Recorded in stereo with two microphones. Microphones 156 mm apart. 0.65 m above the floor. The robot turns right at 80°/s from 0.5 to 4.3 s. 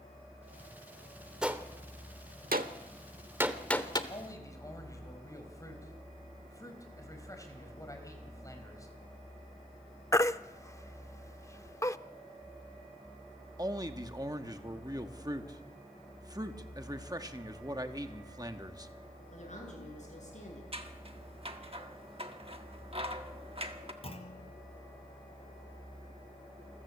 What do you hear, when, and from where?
1.4 s a gunshot: 5° right (ahead or behind), 1.1 m; by 4.0 s 30° left (ahead or behind), 1.1 m
4.1 s a man speaking: 40° left (ahead or behind), 4 m; by 8.9 s 20° left (ahead or behind), 4 m
10.1 s a baby crying: 20° left (ahead or behind), 0.5 m
13.6 s a man speaking: 25° right (ahead or behind), 1.2 m
19.3 s a woman speaking: 55° left (ahead or behind), 7.5 m
20.7 s scissors: 40° right (ahead or behind), 1.4 m
24.0 s a clunk: 45° left (ahead or behind), 2 m